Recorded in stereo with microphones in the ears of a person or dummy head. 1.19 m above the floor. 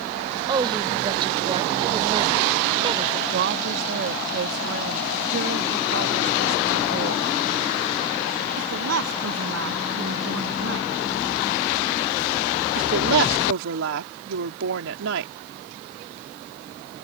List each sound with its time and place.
0.5 s a woman speaking: 30° right (ahead or behind); by 3.2 s 35° right (ahead or behind)
3.3 s a woman speaking: 50° right (ahead or behind)
8.6 s a woman speaking: 75° right (ahead or behind)
12.8 s a woman speaking: 75° right (ahead or behind)